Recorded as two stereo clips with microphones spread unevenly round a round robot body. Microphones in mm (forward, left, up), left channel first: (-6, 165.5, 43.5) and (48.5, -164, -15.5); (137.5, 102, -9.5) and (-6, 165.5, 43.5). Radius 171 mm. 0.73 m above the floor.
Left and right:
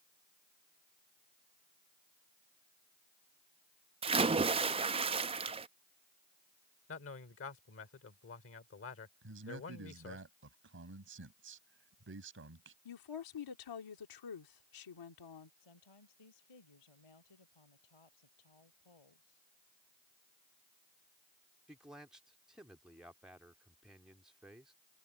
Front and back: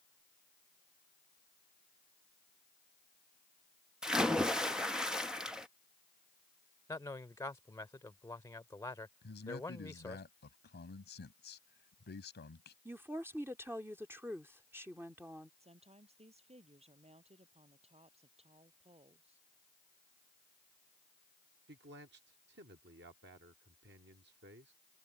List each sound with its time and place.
4.0 s a splash: 80° right
6.9 s a man speaking: 45° left
9.2 s a man speaking: 25° right
12.8 s a woman speaking: 75° left
15.6 s a woman speaking: 110° left
21.7 s a man speaking: 165° right